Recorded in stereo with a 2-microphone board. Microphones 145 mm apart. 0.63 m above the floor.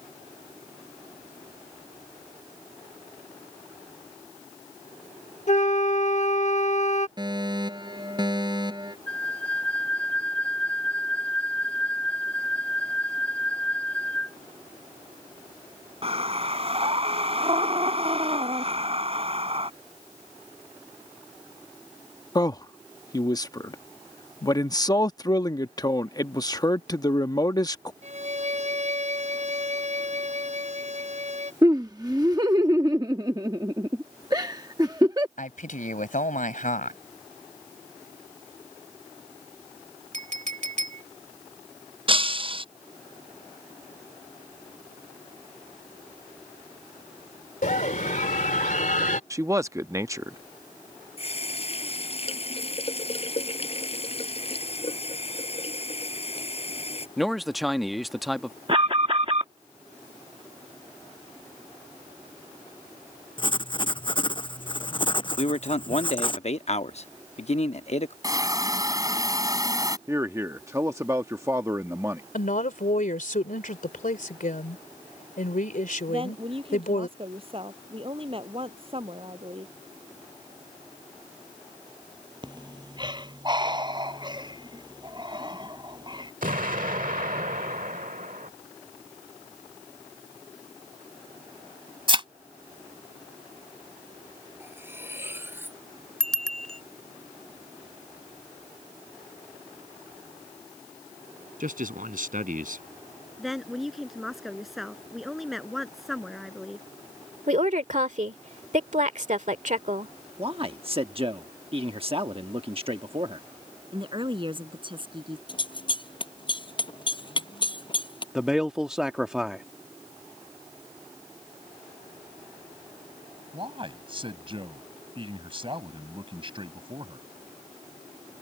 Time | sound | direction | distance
5.5 | a flute | 55° left (ahead or behind) | ?
7.2 | a fire alarm | 30° right (ahead or behind) | ?
9.1 | a flute | 10° left (ahead or behind) | ?
16.0 | breathing | 45° right (ahead or behind) | ?
22.4 | a man speaking | 30° left (ahead or behind) | ?
28.0 | a violin | 55° right (ahead or behind) | ?
31.6 | laughter | 25° right (ahead or behind) | ?
35.4 | a man speaking | 65° left (ahead or behind) | ?
40.1 | a clink | 55° right (ahead or behind) | ?
42.1 | breaking glass | 35° right (ahead or behind) | ?
47.6 | a scream | 65° left (ahead or behind) | ?
49.3 | a man speaking | 20° right (ahead or behind) | ?
51.2 | a running tap | 45° left (ahead or behind) | ?
57.2 | a man speaking | centre (ahead or behind) | ?
58.7 | an alarm | 40° right (ahead or behind) | ?
63.4 | writing | 35° left (ahead or behind) | ?
65.4 | a man speaking | 50° left (ahead or behind) | ?
68.2 | a hiss | 25° right (ahead or behind) | ?
70.1 | a man speaking | 20° right (ahead or behind) | ?
72.3 | a woman speaking | 65° left (ahead or behind) | ?
76.1 | a woman speaking | 40° right (ahead or behind) | ?
82.4 | breathing | 30° right (ahead or behind) | ?
86.4 | an explosion | 70° right (ahead or behind) | ?
92.1 | a thud | 40° right (ahead or behind) | ?
94.6 | cutlery clinking | 15° right (ahead or behind) | ?
96.2 | a bicycle bell | 5° left (ahead or behind) | ?
101.6 | a man speaking | 70° right (ahead or behind) | ?
103.4 | a woman speaking | centre (ahead or behind) | ?
107.5 | a woman speaking | 55° right (ahead or behind) | ?
110.4 | a man speaking | 40° right (ahead or behind) | ?
113.9 | a woman speaking | 35° right (ahead or behind) | ?
115.5 | scissors | 35° left (ahead or behind) | ?
118.3 | a man speaking | 5° right (ahead or behind) | ?
123.5 | a man speaking | 35° right (ahead or behind) | ?